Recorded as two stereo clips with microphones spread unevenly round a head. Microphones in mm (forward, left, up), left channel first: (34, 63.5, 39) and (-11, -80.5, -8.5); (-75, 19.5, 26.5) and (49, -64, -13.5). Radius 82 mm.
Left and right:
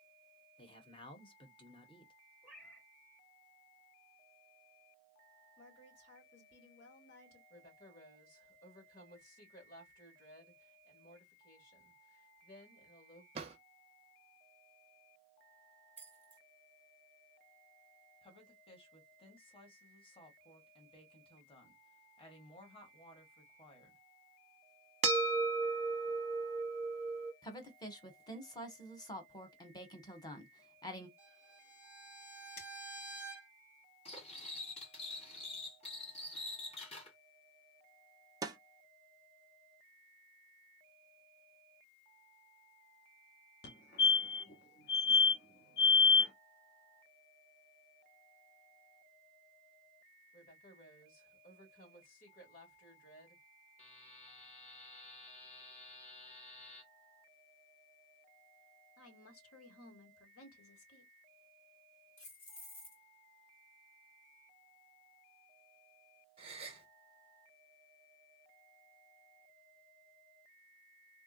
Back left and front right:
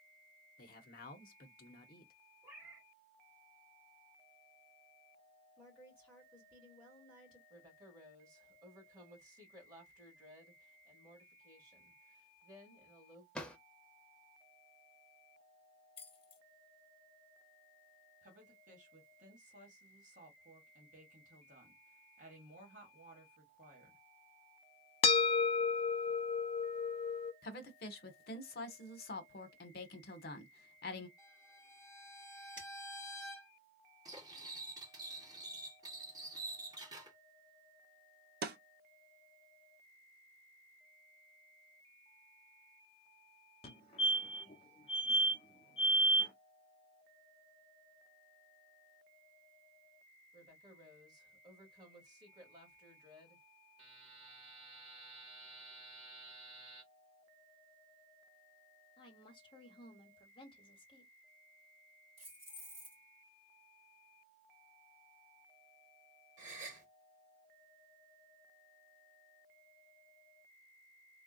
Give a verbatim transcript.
They have mouths but do not eat. Marguerite's heart was beating well nigh to... Rebecca rose, overcome with secret laughter, dread, and mortification. Then, in a low... Cover the fish with thin slices of salt pork and bake until done, adding more hot water if required. Cover the fish with thin slices of salt pork and bake until done, adding... Rebecca rose, overcome with secret laughter, dread. I must hurry home and prevent his escape.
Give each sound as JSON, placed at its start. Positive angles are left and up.
{"t": 0.6, "sound": "a man speaking", "azimuth_deg": 125, "distance_m": 0.8}
{"t": 2.4, "sound": "a cat meowing", "azimuth_deg": 65, "distance_m": 1.0}
{"t": 5.6, "sound": "a woman speaking", "azimuth_deg": 55, "distance_m": 2.5}
{"t": 7.5, "sound": "a woman speaking", "azimuth_deg": 35, "distance_m": 2.5}
{"t": 13.3, "sound": "a drawer", "azimuth_deg": -165, "distance_m": 0.6}
{"t": 16.0, "sound": "keys jangling", "azimuth_deg": 155, "distance_m": 1.0}
{"t": 18.2, "sound": "a woman speaking", "azimuth_deg": 10, "distance_m": 1.4}
{"t": 25.0, "sound": "a bell", "azimuth_deg": -170, "distance_m": 0.7}
{"t": 27.4, "sound": "a woman speaking", "azimuth_deg": 130, "distance_m": 1.0}
{"t": 31.2, "sound": "a violin", "azimuth_deg": 60, "distance_m": 1.6}
{"t": 32.6, "sound": "a finger snap", "azimuth_deg": 50, "distance_m": 2.0}
{"t": 34.0, "sound": "cutlery clinking", "azimuth_deg": 45, "distance_m": 1.4}
{"t": 38.4, "sound": "a snare drum", "azimuth_deg": -30, "distance_m": 0.6}
{"t": 43.6, "sound": "a fire alarm", "azimuth_deg": 85, "distance_m": 1.1}
{"t": 50.3, "sound": "a woman speaking", "azimuth_deg": 35, "distance_m": 2.5}
{"t": 53.8, "sound": "a buzzer", "azimuth_deg": 25, "distance_m": 1.4}
{"t": 59.0, "sound": "a woman speaking", "azimuth_deg": 80, "distance_m": 1.2}
{"t": 62.2, "sound": "keys jangling", "azimuth_deg": 30, "distance_m": 3.0}
{"t": 66.4, "sound": "a gasp", "azimuth_deg": -50, "distance_m": 1.3}